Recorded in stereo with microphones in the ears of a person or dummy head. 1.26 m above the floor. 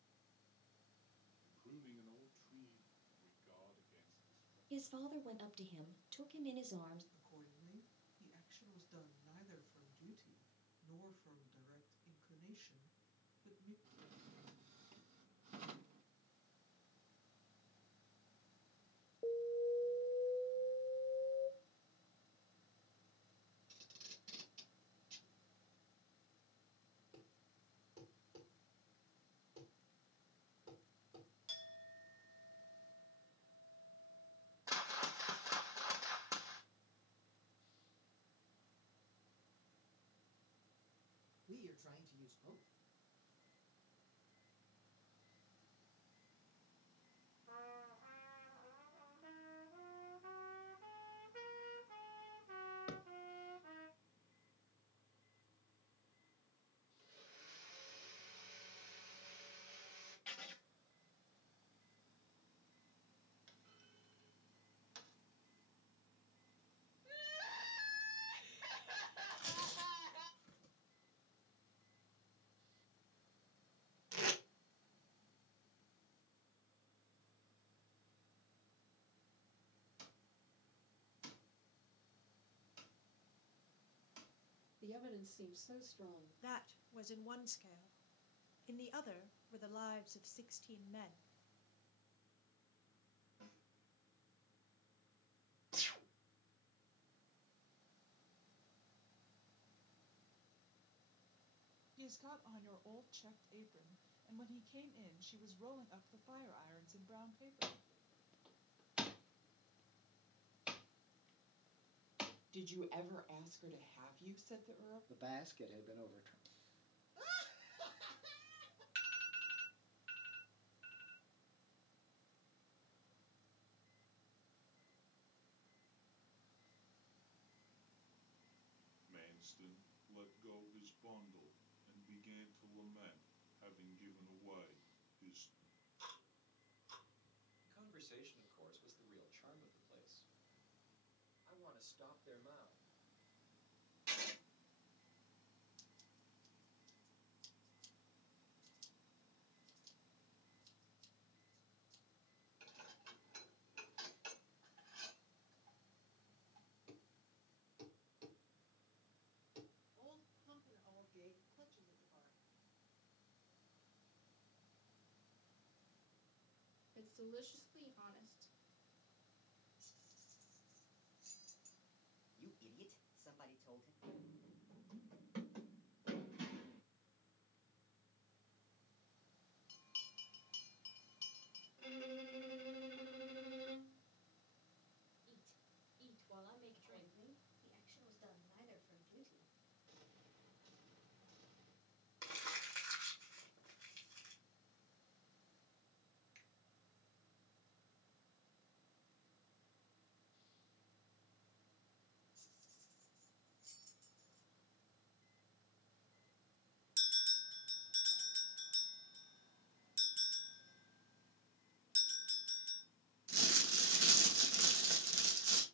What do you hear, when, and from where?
1.4 s a man speaking: 35° right (ahead or behind), 1.2 m; by 4.6 s 70° right (ahead or behind), 3.5 m
4.7 s a woman speaking: 35° right (ahead or behind), 1.0 m
7.1 s a woman speaking: 75° right (ahead or behind), 2.0 m
13.8 s a drawer: 40° right (ahead or behind), 0.6 m
19.2 s an alarm: 20° left (ahead or behind), 0.6 m
23.7 s tape being pulled: 50° right (ahead or behind), 3.5 m
27.1 s a thud: 30° right (ahead or behind), 1.3 m
31.5 s a clink: 80° right, 1.9 m
34.7 s a whoosh: 15° right (ahead or behind), 0.8 m
41.5 s a man speaking: 80° right, 1.2 m
47.5 s a trumpet: 45° right (ahead or behind), 1.2 m
52.9 s a thud: 50° left (ahead or behind), 0.9 m
57.0 s a blender: 50° right (ahead or behind), 2 m
60.3 s writing: 10° left (ahead or behind), 0.9 m
63.5 s a clunk: 75° right (ahead or behind), 1.0 m
67.0 s crying: 20° right (ahead or behind), 1.0 m
69.3 s tearing paper: 70° right (ahead or behind), 1.7 m
74.1 s tape being pulled: 80° right, 1.0 m
80.0 s an alarm clock: 60° right (ahead or behind), 1.1 m
84.8 s a woman speaking: 70° right (ahead or behind), 2.5 m
86.4 s a woman speaking: 45° left (ahead or behind), 0.5 m
93.4 s a snare drum: 85° right, 1.8 m
95.7 s a gunshot: 65° right (ahead or behind), 1.3 m
102.0 s a woman speaking: 20° right (ahead or behind), 0.7 m
107.6 s an alarm clock: centre (ahead or behind), 0.6 m
112.5 s a woman speaking: 40° right (ahead or behind), 1.0 m
115.1 s a man speaking: 30° right (ahead or behind), 0.8 m
116.5 s laughter: 30° right (ahead or behind), 0.7 m
119.0 s an alarm: 70° right (ahead or behind), 2 m
129.1 s a man speaking: 65° right (ahead or behind), 1.6 m
135.6 s ticking: 60° right (ahead or behind), 1.1 m
137.7 s a man speaking: 50° right (ahead or behind), 2.5 m
141.4 s a man speaking: 75° right (ahead or behind), 3.5 m
144.1 s writing: 55° right (ahead or behind), 1.9 m
145.8 s scissors: 65° right (ahead or behind), 3 m
152.6 s dishes clattering: 45° right (ahead or behind), 2.5 m
156.9 s a thud: 55° right (ahead or behind), 3 m
160.0 s a woman speaking: 60° right (ahead or behind), 2 m
166.9 s a woman speaking: 65° right (ahead or behind), 1.5 m
169.8 s keys jangling: 55° right (ahead or behind), 1.9 m
172.4 s a man speaking: 10° left (ahead or behind), 1.2 m
174.0 s running footsteps: 50° right (ahead or behind), 3 m; by 176.8 s 60° right (ahead or behind), 4 m
179.7 s a bell: 15° left (ahead or behind), 0.7 m
181.8 s a violin: 60° right (ahead or behind), 1.5 m
185.3 s a woman speaking: 60° right (ahead or behind), 3.5 m
186.8 s a woman speaking: 50° right (ahead or behind), 2.5 m
189.9 s an explosion: 60° right (ahead or behind), 4 m
192.2 s crumpling: 65° right (ahead or behind), 1.8 m
196.3 s a finger snap: 60° right (ahead or behind), 2.5 m
202.3 s keys jangling: 60° right (ahead or behind), 2.5 m
207.0 s a bell: 45° right (ahead or behind), 1.2 m
213.3 s crumpling: 75° right (ahead or behind), 1.0 m